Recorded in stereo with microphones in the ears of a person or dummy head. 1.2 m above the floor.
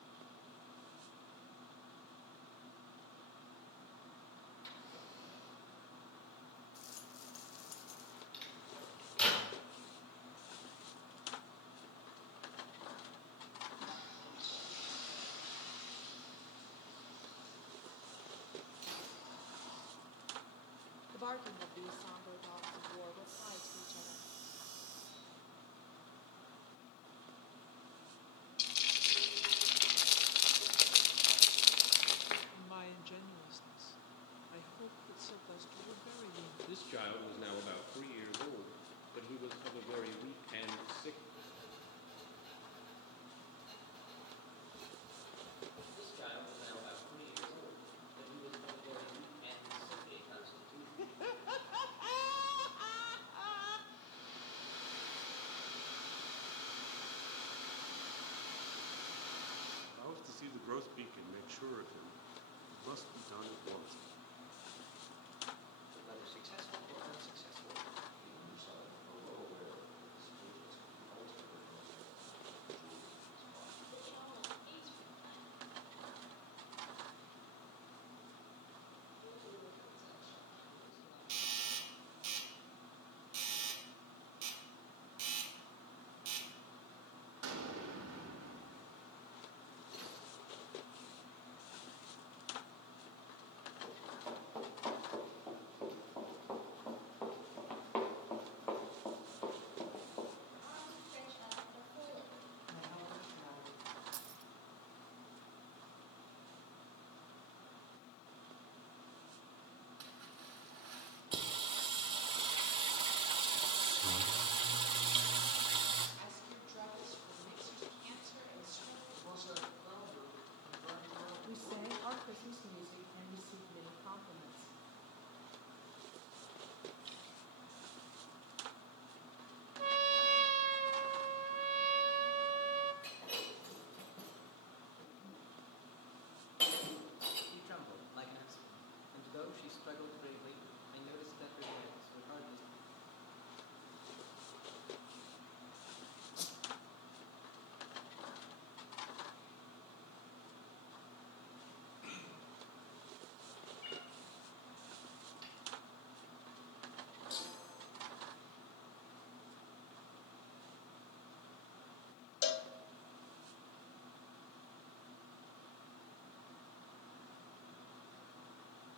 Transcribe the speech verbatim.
The barking of these somber dogs of war reply to each other. My ingenuousness. I hope that Sir Leicester will bury me. This child was now about three years old, but he was of a very weak and sick. This child was now about three years old, but he was of a very weak and sickly constitution. Allow us to see the grosbeak and make sure of him. It must be done at once. Whether successful or unsuccessful, you son are well aware of the situations most of the We sang our Christmas music and received many compliments. She trembled like an aspen, and though she struggled bravely, I noticed that her legs were hardly.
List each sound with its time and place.
4.6 s a drawer: 15° left (ahead or behind), 6.5 m
6.8 s a rattle: 80° left, 0.9 m
8.3 s a microwave: 5° left (ahead or behind), 3.5 m
13.8 s a toilet flushing: 65° left (ahead or behind), 6.5 m
18.8 s a gunshot: 40° right (ahead or behind), 4.5 m
21.1 s a woman speaking: 20° left (ahead or behind), 0.8 m
23.2 s sawing: 75° right (ahead or behind), 3 m
28.6 s frying: 50° left (ahead or behind), 0.7 m
32.5 s a woman speaking: 70° left (ahead or behind), 0.7 m
36.7 s a man speaking: 50° left (ahead or behind), 0.9 m
41.3 s writing: centre (ahead or behind), 6 m
45.9 s a man speaking: 20° left (ahead or behind), 5 m
51.0 s laughter: 75° left (ahead or behind), 0.7 m
53.9 s a hair dryer: 60° left (ahead or behind), 7.5 m
59.9 s a man speaking: 75° right (ahead or behind), 0.8 m
65.9 s a man speaking: 5° right (ahead or behind), 3.5 m
68.2 s a man speaking: 20° right (ahead or behind), 5.5 m
73.8 s a woman speaking: 45° left (ahead or behind), 4 m
79.2 s a man speaking: 75° left (ahead or behind), 3.5 m
81.3 s a doorbell: 70° right (ahead or behind), 2.5 m
87.4 s an explosion: 70° right (ahead or behind), 1.9 m
89.9 s a gunshot: 5° right (ahead or behind), 7 m
93.8 s running footsteps: 10° right (ahead or behind), 7 m; by 100.3 s 25° left (ahead or behind), 3.5 m
100.5 s a woman speaking: 35° right (ahead or behind), 7 m
102.7 s a woman speaking: 85° left, 4 m
104.1 s keys jangling: 75° right (ahead or behind), 1.1 m
110.0 s a splash: 65° right (ahead or behind), 2.5 m
111.3 s singing: 25° right (ahead or behind), 0.9 m
116.2 s a woman speaking: 50° right (ahead or behind), 5.5 m
119.1 s a woman speaking: 30° right (ahead or behind), 7 m
121.5 s a woman speaking: 20° right (ahead or behind), 1.5 m
127.0 s dripping: 25° right (ahead or behind), 1.3 m
129.8 s a trumpet: 40° right (ahead or behind), 0.7 m
133.0 s breaking glass: 5° left (ahead or behind), 8 m
137.5 s a man speaking: 65° left (ahead or behind), 2.0 m
141.6 s a gunshot: 30° left (ahead or behind), 3 m
146.4 s a whoosh: 60° left (ahead or behind), 1.3 m
152.0 s throat clearing: 85° left, 2 m
153.8 s a cat meowing: 70° left (ahead or behind), 4 m
155.4 s a snare drum: 25° right (ahead or behind), 3 m
157.3 s a chime: 20° left (ahead or behind), 1.0 m
162.4 s a cowbell: 55° left (ahead or behind), 0.7 m